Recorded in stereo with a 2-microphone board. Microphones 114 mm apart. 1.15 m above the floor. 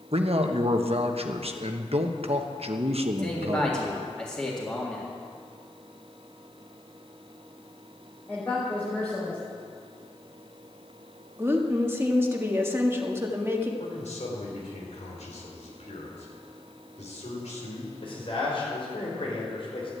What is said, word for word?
Bring out your vouchers, and don't talk Jerusalem. Saying goodbye to you, I say it to all men. And Buck was merciless. Gluten seems to be essential to the making. Burton suddenly became conscious of his appearance. His serge suit. Missus Ash was very pretty in her space.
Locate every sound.
0.1 s a man speaking: 60° right (ahead or behind), 1.2 m
3.2 s a man speaking: 15° left (ahead or behind), 2 m
8.3 s a woman speaking: 15° left (ahead or behind), 4.5 m
11.4 s a woman speaking: 20° right (ahead or behind), 1.7 m
13.8 s a man speaking: 80° left, 4 m
18.0 s a man speaking: 50° left (ahead or behind), 5 m